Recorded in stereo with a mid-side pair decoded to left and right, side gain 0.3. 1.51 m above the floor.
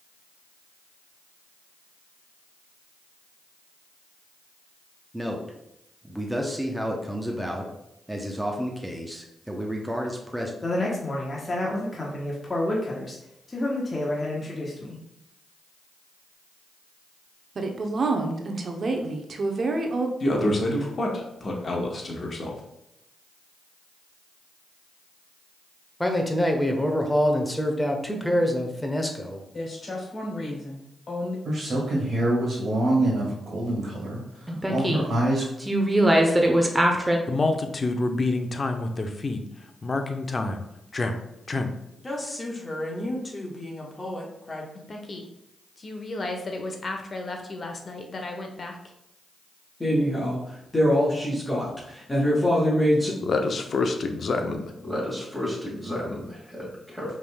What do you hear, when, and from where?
5.1 s a man speaking: 10° right, 0.8 m
10.6 s a man speaking: 30° left, 1.1 m
17.6 s a woman speaking: 55° right, 0.8 m
20.2 s a man speaking: 45° left, 1.2 m
26.0 s a man speaking: 5° left, 0.9 m
29.5 s a woman speaking: 45° left, 2.5 m
31.4 s a man speaking: 60° right, 1.7 m
34.5 s a woman speaking: 15° right, 0.8 m
37.3 s a man speaking: 40° left, 0.6 m
42.0 s a woman speaking: 30° left, 1.5 m
44.8 s a woman speaking: 45° left, 0.9 m
49.8 s a woman speaking: 25° left, 1.4 m
53.2 s a man speaking: 60° left, 0.7 m
54.8 s a man speaking: straight ahead, 2 m